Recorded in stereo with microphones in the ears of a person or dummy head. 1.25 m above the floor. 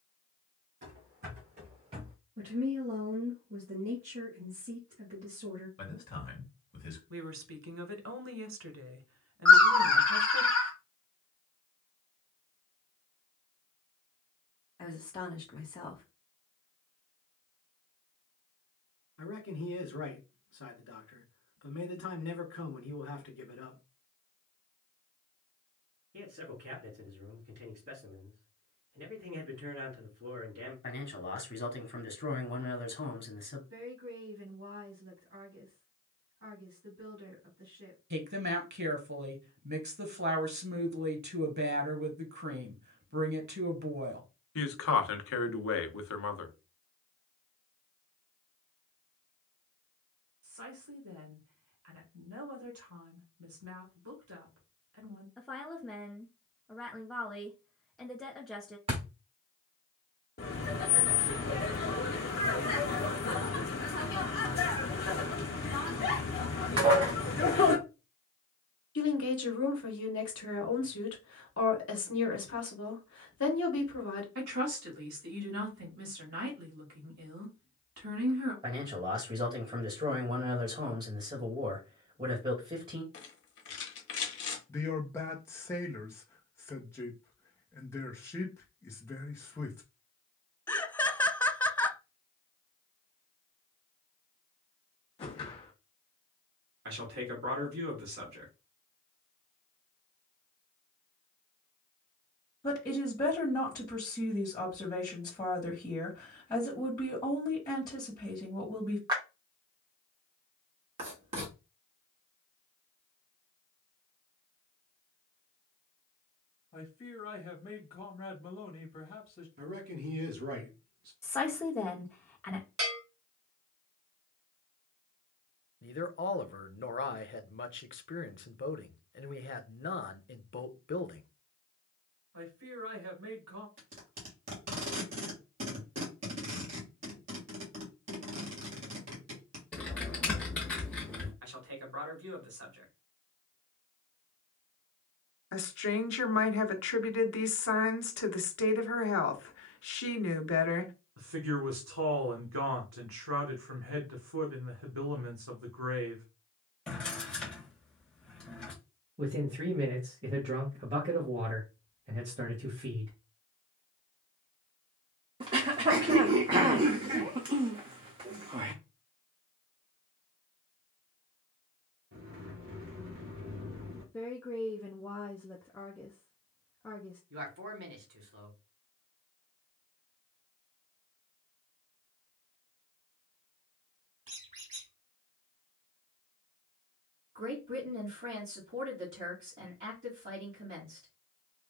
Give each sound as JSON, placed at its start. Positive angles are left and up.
{"t": 0.8, "sound": "running footsteps", "side_deg": -50, "distance_m": 2.0}
{"t": 2.4, "sound": "a woman speaking", "side_deg": -45, "distance_m": 1.3}
{"t": 5.8, "sound": "a man speaking", "side_deg": 45, "distance_m": 1.8}
{"t": 7.1, "sound": "a woman speaking", "side_deg": -70, "distance_m": 0.8}
{"t": 9.4, "sound": "laughter", "side_deg": 5, "distance_m": 0.9}
{"t": 14.8, "sound": "a woman speaking", "side_deg": 30, "distance_m": 1.2}
{"t": 19.2, "sound": "a man speaking", "side_deg": 80, "distance_m": 0.7}
{"t": 26.1, "sound": "a man speaking", "side_deg": -40, "distance_m": 2.0}
{"t": 30.8, "sound": "a man speaking", "side_deg": 45, "distance_m": 1.1}
{"t": 33.7, "sound": "a woman speaking", "side_deg": -70, "distance_m": 1.9}
{"t": 38.1, "sound": "a woman speaking", "side_deg": -50, "distance_m": 0.8}
{"t": 44.5, "sound": "a man speaking", "side_deg": 80, "distance_m": 0.7}
{"t": 50.4, "sound": "a woman speaking", "side_deg": -75, "distance_m": 1.2}
{"t": 55.4, "sound": "a woman speaking", "side_deg": 5, "distance_m": 0.9}
{"t": 58.9, "sound": "a thud", "side_deg": -30, "distance_m": 0.8}
{"t": 60.4, "sound": "laughter", "side_deg": 50, "distance_m": 0.7}
{"t": 66.8, "sound": "dishes clattering", "side_deg": -35, "distance_m": 1.1}
{"t": 69.0, "sound": "a woman speaking", "side_deg": 70, "distance_m": 1.1}
{"t": 74.3, "sound": "a woman speaking", "side_deg": -60, "distance_m": 2.0}
{"t": 78.6, "sound": "a man speaking", "side_deg": -25, "distance_m": 1.6}
{"t": 83.1, "sound": "a rattle", "side_deg": 65, "distance_m": 1.2}
{"t": 84.7, "sound": "a man speaking", "side_deg": 15, "distance_m": 0.9}
{"t": 90.7, "sound": "laughter", "side_deg": 10, "distance_m": 0.6}
{"t": 95.2, "sound": "a whoosh", "side_deg": 30, "distance_m": 1.1}
{"t": 96.8, "sound": "a man speaking", "side_deg": -60, "distance_m": 1.8}
{"t": 102.6, "sound": "a woman speaking", "side_deg": 25, "distance_m": 1.5}
{"t": 109.1, "sound": "a clap", "side_deg": -25, "distance_m": 0.9}
{"t": 111.0, "sound": "writing", "side_deg": -40, "distance_m": 1.4}
{"t": 116.7, "sound": "a man speaking", "side_deg": 35, "distance_m": 1.8}
{"t": 119.6, "sound": "a man speaking", "side_deg": -55, "distance_m": 1.6}
{"t": 121.2, "sound": "a woman speaking", "side_deg": 15, "distance_m": 1.2}
{"t": 122.8, "sound": "a bell", "side_deg": -35, "distance_m": 1.3}
{"t": 125.8, "sound": "a man speaking", "side_deg": 45, "distance_m": 0.5}
{"t": 132.3, "sound": "a man speaking", "side_deg": -85, "distance_m": 1.8}
{"t": 133.8, "sound": "tape being pulled", "side_deg": -40, "distance_m": 1.5}
{"t": 139.7, "sound": "typing on a keyboard", "side_deg": 10, "distance_m": 1.2}
{"t": 141.4, "sound": "a man speaking", "side_deg": -85, "distance_m": 1.6}
{"t": 145.5, "sound": "a woman speaking", "side_deg": 85, "distance_m": 0.9}
{"t": 151.2, "sound": "a man speaking", "side_deg": -80, "distance_m": 0.7}
{"t": 156.9, "sound": "a drawer", "side_deg": 5, "distance_m": 1.1}
{"t": 159.2, "sound": "a man speaking", "side_deg": -35, "distance_m": 1.0}
{"t": 165.4, "sound": "throat clearing", "side_deg": -25, "distance_m": 0.6}
{"t": 172.1, "sound": "a sliding door", "side_deg": -60, "distance_m": 1.2}
{"t": 174.1, "sound": "a woman speaking", "side_deg": 10, "distance_m": 0.6}
{"t": 177.3, "sound": "a man speaking", "side_deg": -65, "distance_m": 1.2}
{"t": 184.3, "sound": "a squeak", "side_deg": -45, "distance_m": 2.5}
{"t": 187.3, "sound": "a woman speaking", "side_deg": -45, "distance_m": 1.6}